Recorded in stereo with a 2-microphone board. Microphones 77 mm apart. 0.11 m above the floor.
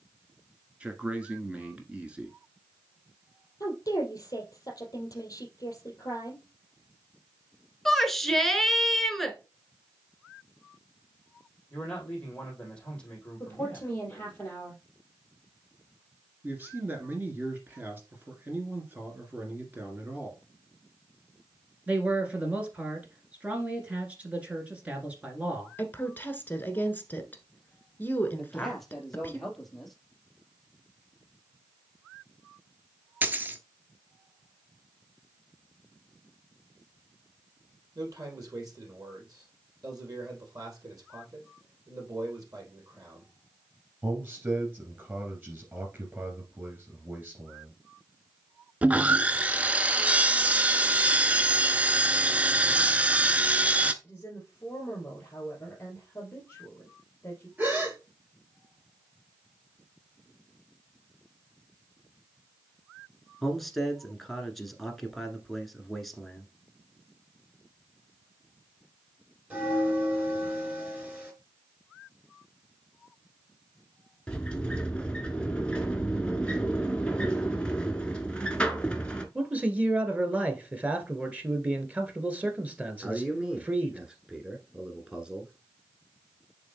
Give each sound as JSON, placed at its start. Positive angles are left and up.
{"t": 0.8, "sound": "a man speaking", "side_deg": -15, "distance_m": 1.1}
{"t": 3.6, "sound": "a woman speaking", "side_deg": 50, "distance_m": 4.0}
{"t": 7.8, "sound": "a shout", "side_deg": 5, "distance_m": 1.1}
{"t": 11.7, "sound": "a man speaking", "side_deg": 15, "distance_m": 3.5}
{"t": 13.4, "sound": "a woman speaking", "side_deg": 25, "distance_m": 3.0}
{"t": 16.4, "sound": "a man speaking", "side_deg": -25, "distance_m": 1.9}
{"t": 21.9, "sound": "a man speaking", "side_deg": -20, "distance_m": 1.9}
{"t": 25.8, "sound": "a woman speaking", "side_deg": 25, "distance_m": 1.1}
{"t": 28.4, "sound": "a man speaking", "side_deg": 5, "distance_m": 2.5}
{"t": 33.2, "sound": "a dropped coin", "side_deg": -25, "distance_m": 0.7}
{"t": 38.0, "sound": "a man speaking", "side_deg": -50, "distance_m": 3.0}
{"t": 44.0, "sound": "a man speaking", "side_deg": -25, "distance_m": 2.0}
{"t": 48.8, "sound": "sawing", "side_deg": -20, "distance_m": 0.5}
{"t": 54.0, "sound": "a woman speaking", "side_deg": 30, "distance_m": 2.5}
{"t": 57.6, "sound": "a gasp", "side_deg": -25, "distance_m": 2.0}
{"t": 63.4, "sound": "a man speaking", "side_deg": 0, "distance_m": 1.2}
{"t": 69.5, "sound": "a bell", "side_deg": -20, "distance_m": 1.9}
{"t": 74.3, "sound": "a sliding door", "side_deg": 15, "distance_m": 0.9}
{"t": 79.3, "sound": "a man speaking", "side_deg": -20, "distance_m": 1.3}
{"t": 83.0, "sound": "a man speaking", "side_deg": -10, "distance_m": 1.1}